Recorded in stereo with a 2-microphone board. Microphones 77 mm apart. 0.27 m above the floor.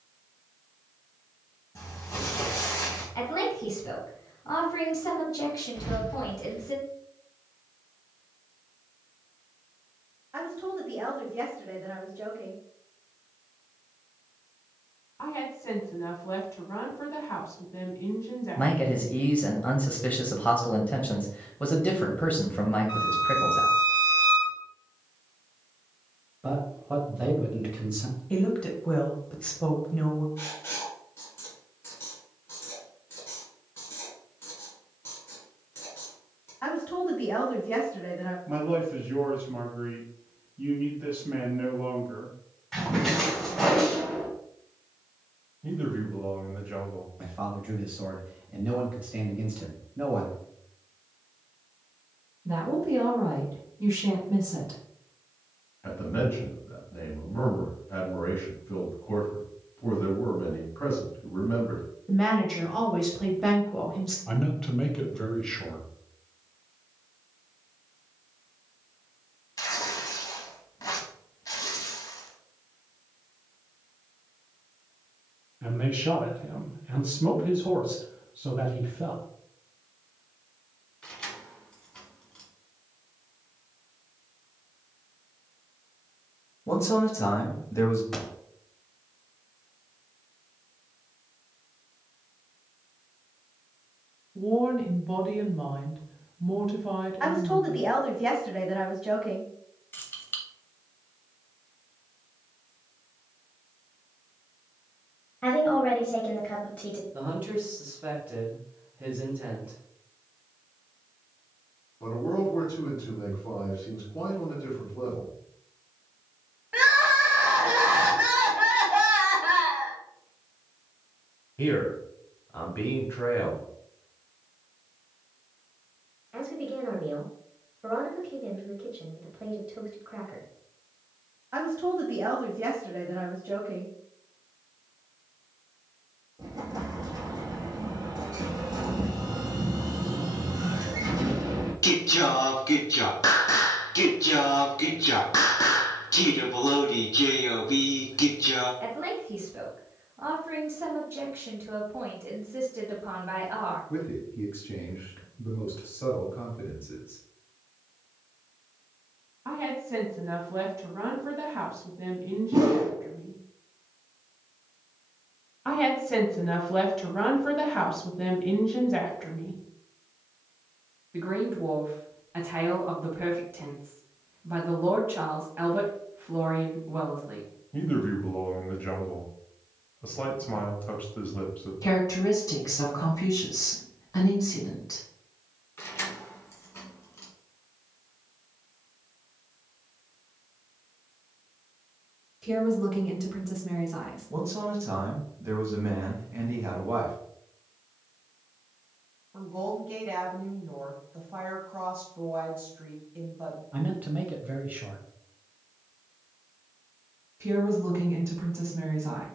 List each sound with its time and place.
1.8 s crumpling: 45° left (ahead or behind), 2 m
3.1 s a woman speaking: 55° left (ahead or behind), 2 m
5.8 s a thud: 80° left, 1.9 m
10.3 s a woman speaking: 35° right (ahead or behind), 1.7 m
15.2 s a woman speaking: 45° left (ahead or behind), 1.5 m
18.6 s a man speaking: 20° left (ahead or behind), 1.0 m
22.9 s a violin: 70° left (ahead or behind), 2.5 m
26.4 s a man speaking: 20° right (ahead or behind), 1.2 m
28.3 s a woman speaking: 15° left (ahead or behind), 1.0 m
30.4 s writing: 35° left (ahead or behind), 2.5 m
36.6 s a woman speaking: 25° left (ahead or behind), 1.7 m
38.5 s a man speaking: 25° right (ahead or behind), 1.7 m
42.7 s a splash: 5° left (ahead or behind), 1.6 m
45.6 s a man speaking: 20° right (ahead or behind), 1.1 m
47.2 s a man speaking: 20° right (ahead or behind), 1.7 m
52.5 s a woman speaking: 45° right (ahead or behind), 1.8 m
55.8 s a man speaking: 35° left (ahead or behind), 2 m
62.1 s a woman speaking: 5° left (ahead or behind), 1.0 m
64.3 s a man speaking: 5° left (ahead or behind), 1.0 m
69.6 s tearing paper: 55° left (ahead or behind), 0.8 m
75.6 s a man speaking: 20° right (ahead or behind), 1.1 m
81.0 s keys jangling: 15° left (ahead or behind), 1.6 m
86.7 s a man speaking: 40° left (ahead or behind), 1.3 m
88.1 s a pop: 5° left (ahead or behind), 0.5 m
94.3 s a woman speaking: 5° right (ahead or behind), 1.3 m
97.2 s a woman speaking: 10° right (ahead or behind), 1.5 m
99.9 s keys jangling: 30° left (ahead or behind), 0.7 m
105.4 s a woman speaking: 20° left (ahead or behind), 1.1 m
107.1 s a man speaking: 25° right (ahead or behind), 1.2 m
112.0 s a man speaking: 60° left (ahead or behind), 2.5 m
116.7 s crying: 20° right (ahead or behind), 1.6 m
121.6 s a man speaking: 35° left (ahead or behind), 1.6 m
126.3 s a woman speaking: 20° right (ahead or behind), 1.3 m
131.5 s a woman speaking: 35° right (ahead or behind), 1.2 m
136.4 s an explosion: 60° right (ahead or behind), 1.2 m
141.8 s singing: 50° left (ahead or behind), 0.8 m
148.8 s a woman speaking: 35° right (ahead or behind), 1.5 m
153.9 s a man speaking: 30° left (ahead or behind), 1.5 m
159.4 s a woman speaking: 40° right (ahead or behind), 1.6 m
162.5 s a whoosh: 55° right (ahead or behind), 1.2 m
165.7 s a woman speaking: 5° left (ahead or behind), 1.4 m
171.1 s a woman speaking: 30° right (ahead or behind), 1.5 m
177.7 s a man speaking: 20° left (ahead or behind), 1.0 m
181.8 s a woman speaking: 55° left (ahead or behind), 2.5 m
185.8 s keys jangling: 40° left (ahead or behind), 1.5 m
192.4 s a woman speaking: 5° right (ahead or behind), 1.2 m
194.3 s a man speaking: 40° right (ahead or behind), 1.4 m
199.3 s a woman speaking: 25° right (ahead or behind), 1.6 m
203.7 s a man speaking: 25° right (ahead or behind), 1.0 m
207.4 s a woman speaking: 40° right (ahead or behind), 1.6 m